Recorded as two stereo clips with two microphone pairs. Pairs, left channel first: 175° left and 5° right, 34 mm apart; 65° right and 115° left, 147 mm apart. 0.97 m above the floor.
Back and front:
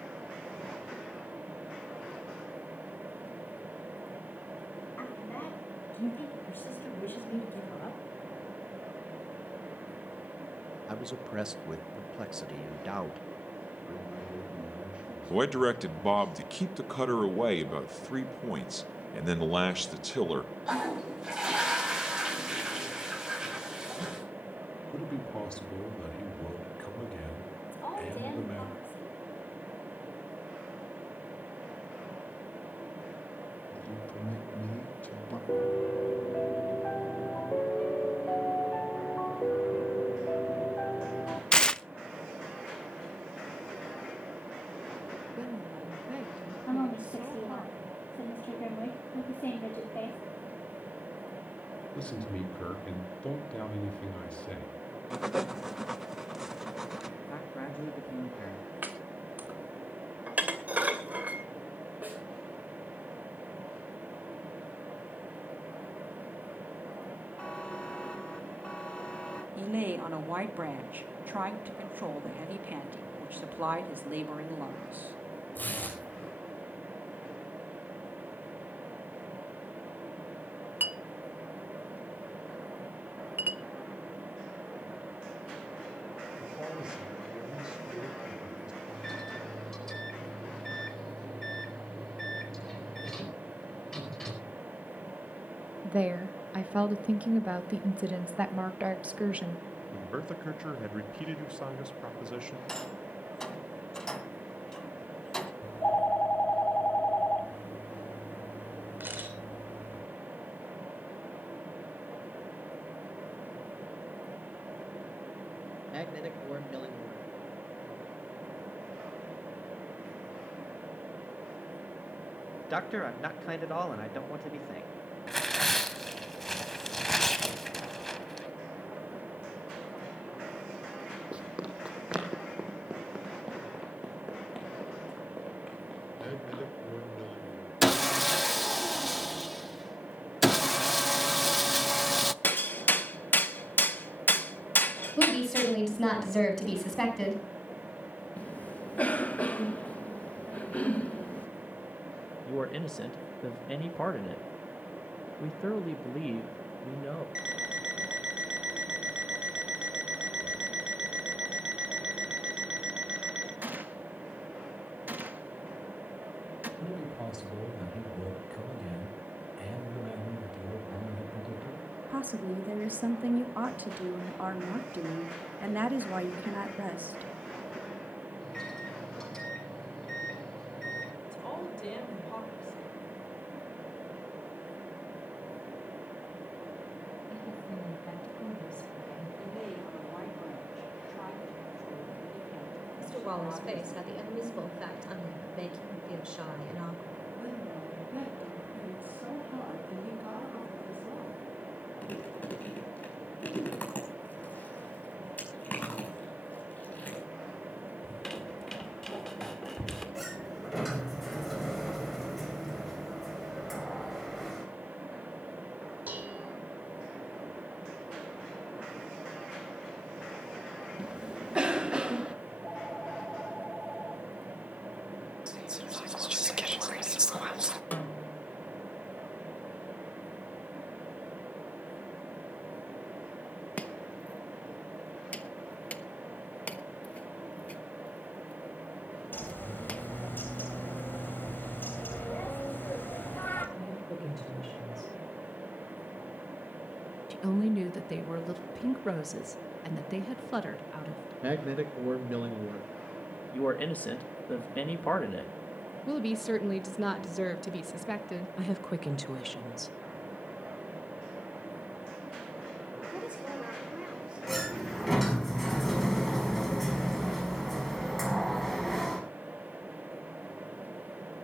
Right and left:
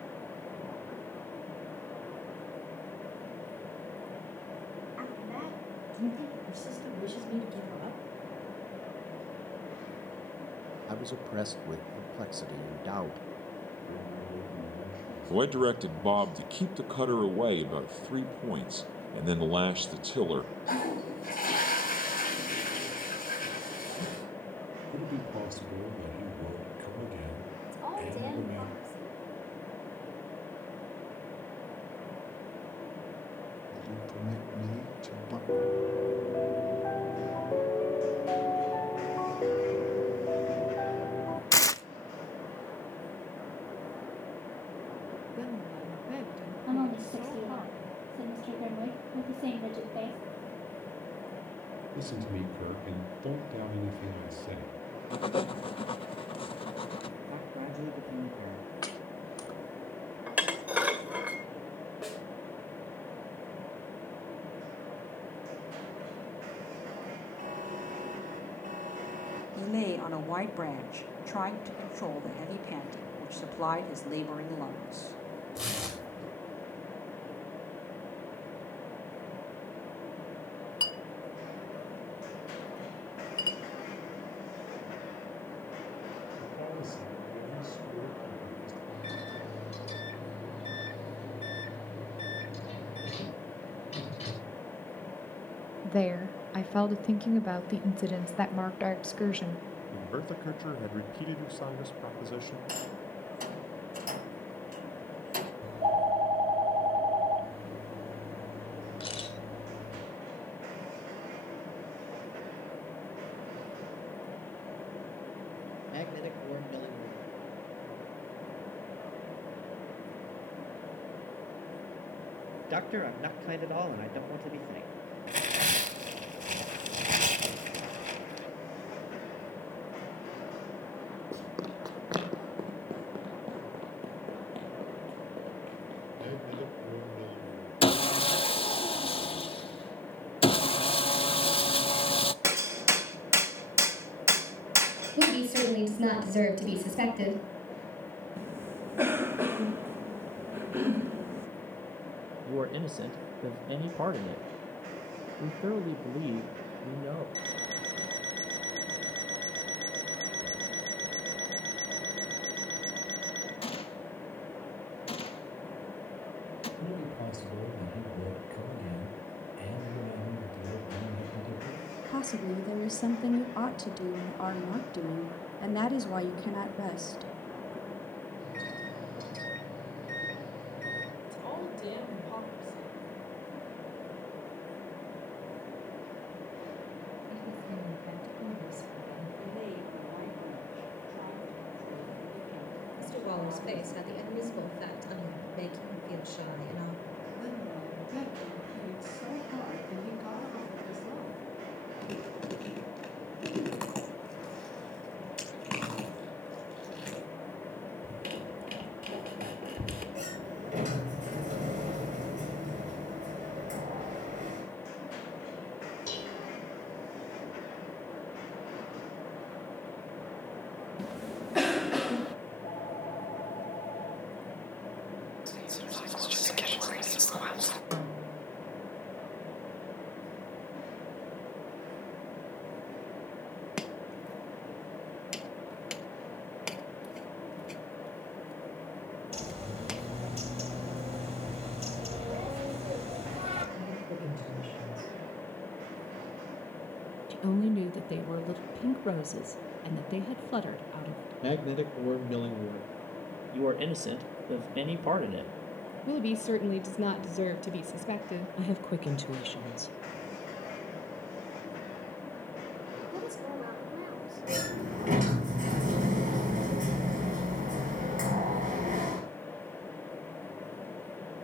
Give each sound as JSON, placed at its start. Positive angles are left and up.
{"t": 5.0, "sound": "a woman speaking", "azimuth_deg": -165, "distance_m": 7.5}
{"t": 10.9, "sound": "a man speaking", "azimuth_deg": 60, "distance_m": 0.7}
{"t": 13.8, "sound": "a man speaking", "azimuth_deg": -60, "distance_m": 7.0}
{"t": 15.3, "sound": "a man speaking", "azimuth_deg": 75, "distance_m": 0.9}
{"t": 20.7, "sound": "a toilet flushing", "azimuth_deg": -75, "distance_m": 6.5}
{"t": 24.9, "sound": "a man speaking", "azimuth_deg": 115, "distance_m": 2.5}
{"t": 27.6, "sound": "a woman speaking", "azimuth_deg": -170, "distance_m": 7.0}
{"t": 33.7, "sound": "a man speaking", "azimuth_deg": -150, "distance_m": 2.0}
{"t": 35.5, "sound": "a piano", "azimuth_deg": -135, "distance_m": 1.0}
{"t": 41.5, "sound": "tearing paper", "azimuth_deg": -125, "distance_m": 0.5}
{"t": 45.4, "sound": "a woman speaking", "azimuth_deg": 35, "distance_m": 1.2}
{"t": 46.7, "sound": "a woman speaking", "azimuth_deg": 170, "distance_m": 2.5}
{"t": 51.9, "sound": "a man speaking", "azimuth_deg": 125, "distance_m": 2.5}
{"t": 55.1, "sound": "writing", "azimuth_deg": -70, "distance_m": 0.6}
{"t": 57.2, "sound": "a man speaking", "azimuth_deg": 155, "distance_m": 1.5}
{"t": 58.8, "sound": "chopping", "azimuth_deg": -5, "distance_m": 2.5}
{"t": 60.3, "sound": "dishes clattering", "azimuth_deg": 35, "distance_m": 2.5}
{"t": 62.0, "sound": "a snare drum", "azimuth_deg": 25, "distance_m": 5.0}
{"t": 67.4, "sound": "a buzzer", "azimuth_deg": 125, "distance_m": 1.7}
{"t": 69.6, "sound": "a woman speaking", "azimuth_deg": 5, "distance_m": 1.8}
{"t": 75.5, "sound": "tearing paper", "azimuth_deg": -160, "distance_m": 5.5}
{"t": 80.8, "sound": "a clink", "azimuth_deg": -5, "distance_m": 0.9}
{"t": 86.4, "sound": "a man speaking", "azimuth_deg": -70, "distance_m": 5.5}
{"t": 88.9, "sound": "a microwave", "azimuth_deg": -110, "distance_m": 4.5}
{"t": 95.8, "sound": "a woman speaking", "azimuth_deg": 15, "distance_m": 1.1}
{"t": 99.9, "sound": "a man speaking", "azimuth_deg": -35, "distance_m": 0.9}
{"t": 102.7, "sound": "a rattle", "azimuth_deg": 105, "distance_m": 2.0}
{"t": 105.6, "sound": "a phone ringing", "azimuth_deg": 165, "distance_m": 1.6}
{"t": 109.0, "sound": "a camera shutter", "azimuth_deg": -15, "distance_m": 3.5}
{"t": 115.9, "sound": "a man speaking", "azimuth_deg": -55, "distance_m": 1.4}
{"t": 122.7, "sound": "a man speaking", "azimuth_deg": 100, "distance_m": 1.3}
{"t": 125.3, "sound": "tearing paper", "azimuth_deg": 95, "distance_m": 1.7}
{"t": 131.3, "sound": "running footsteps", "azimuth_deg": 45, "distance_m": 2.0}
{"t": 136.2, "sound": "a man speaking", "azimuth_deg": 95, "distance_m": 3.0}
{"t": 137.8, "sound": "sawing", "azimuth_deg": -90, "distance_m": 0.5}
{"t": 142.4, "sound": "hammering", "azimuth_deg": -175, "distance_m": 1.2}
{"t": 145.2, "sound": "a woman speaking", "azimuth_deg": 95, "distance_m": 7.0}
{"t": 148.4, "sound": "a cough", "azimuth_deg": -175, "distance_m": 0.9}
{"t": 152.5, "sound": "a man speaking", "azimuth_deg": 115, "distance_m": 0.8}
{"t": 157.3, "sound": "an alarm clock", "azimuth_deg": 60, "distance_m": 4.5}
{"t": 163.6, "sound": "a gunshot", "azimuth_deg": -20, "distance_m": 1.4}
{"t": 166.8, "sound": "a man speaking", "azimuth_deg": -80, "distance_m": 5.5}
{"t": 172.1, "sound": "a woman speaking", "azimuth_deg": -10, "distance_m": 1.7}
{"t": 178.4, "sound": "a microwave", "azimuth_deg": 100, "distance_m": 6.0}
{"t": 181.2, "sound": "a woman speaking", "azimuth_deg": -125, "distance_m": 4.0}
{"t": 187.3, "sound": "a woman speaking", "azimuth_deg": 115, "distance_m": 6.5}
{"t": 189.4, "sound": "a woman speaking", "azimuth_deg": 90, "distance_m": 2.5}
{"t": 193.0, "sound": "a woman speaking", "azimuth_deg": -65, "distance_m": 4.5}
{"t": 197.4, "sound": "a woman speaking", "azimuth_deg": 25, "distance_m": 9.0}
{"t": 202.0, "sound": "chewing", "azimuth_deg": -150, "distance_m": 5.0}
{"t": 208.0, "sound": "a squeak", "azimuth_deg": 100, "distance_m": 2.5}
{"t": 210.2, "sound": "a sliding door", "azimuth_deg": 80, "distance_m": 5.0}
{"t": 216.1, "sound": "dishes clattering", "azimuth_deg": -35, "distance_m": 2.5}
{"t": 221.0, "sound": "a cough", "azimuth_deg": 25, "distance_m": 1.0}
{"t": 222.4, "sound": "a phone ringing", "azimuth_deg": -90, "distance_m": 4.0}
{"t": 225.5, "sound": "whispering", "azimuth_deg": 10, "distance_m": 0.9}
{"t": 227.9, "sound": "a snare drum", "azimuth_deg": 180, "distance_m": 1.0}
{"t": 233.8, "sound": "chopping", "azimuth_deg": -160, "distance_m": 1.0}
{"t": 239.3, "sound": "a bird", "azimuth_deg": 160, "distance_m": 3.0}
{"t": 243.8, "sound": "a woman speaking", "azimuth_deg": 90, "distance_m": 4.0}
{"t": 247.3, "sound": "a woman speaking", "azimuth_deg": -95, "distance_m": 1.0}
{"t": 251.4, "sound": "a man speaking", "azimuth_deg": -25, "distance_m": 1.2}
{"t": 253.5, "sound": "a man speaking", "azimuth_deg": 145, "distance_m": 1.3}
{"t": 256.1, "sound": "a woman speaking", "azimuth_deg": -95, "distance_m": 1.0}
{"t": 258.6, "sound": "a woman speaking", "azimuth_deg": -100, "distance_m": 0.9}
{"t": 263.1, "sound": "a woman speaking", "azimuth_deg": 50, "distance_m": 3.5}
{"t": 264.5, "sound": "a sliding door", "azimuth_deg": 85, "distance_m": 5.5}